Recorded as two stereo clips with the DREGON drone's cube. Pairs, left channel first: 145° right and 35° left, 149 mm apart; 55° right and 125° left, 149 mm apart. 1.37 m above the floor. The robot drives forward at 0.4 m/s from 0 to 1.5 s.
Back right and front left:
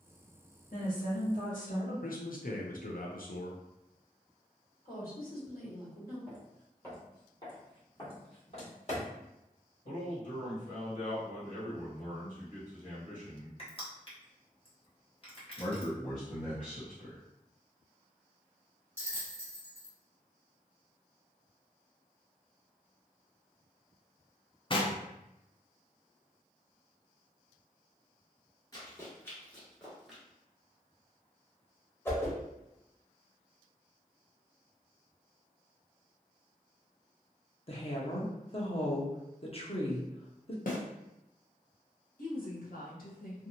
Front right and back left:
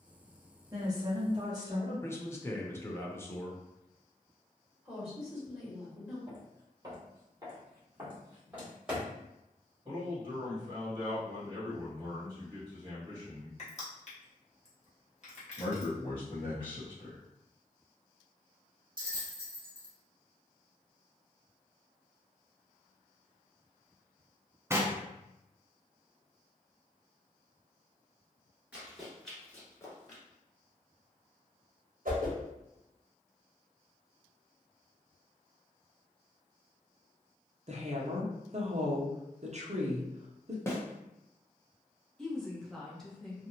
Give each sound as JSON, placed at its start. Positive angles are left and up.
{"t": 0.7, "sound": "a woman speaking", "azimuth_deg": -170, "distance_m": 1.1}
{"t": 2.0, "sound": "a man speaking", "azimuth_deg": -130, "distance_m": 0.7}
{"t": 4.8, "sound": "a woman speaking", "azimuth_deg": -155, "distance_m": 1.6}
{"t": 6.3, "sound": "footsteps", "azimuth_deg": 135, "distance_m": 1.5}
{"t": 9.8, "sound": "a man speaking", "azimuth_deg": -170, "distance_m": 1.5}
{"t": 13.6, "sound": "crushing", "azimuth_deg": -95, "distance_m": 1.0}
{"t": 15.6, "sound": "a man speaking", "azimuth_deg": -105, "distance_m": 0.9}
{"t": 19.0, "sound": "a bell", "azimuth_deg": 140, "distance_m": 1.3}
{"t": 24.7, "sound": "knocking", "azimuth_deg": -175, "distance_m": 0.5}
{"t": 28.7, "sound": "running footsteps", "azimuth_deg": -165, "distance_m": 1.4}
{"t": 32.0, "sound": "a whoosh", "azimuth_deg": 140, "distance_m": 1.0}
{"t": 37.7, "sound": "a woman speaking", "azimuth_deg": 165, "distance_m": 0.7}
{"t": 40.7, "sound": "a snare drum", "azimuth_deg": -130, "distance_m": 0.7}
{"t": 42.2, "sound": "a woman speaking", "azimuth_deg": -140, "distance_m": 0.9}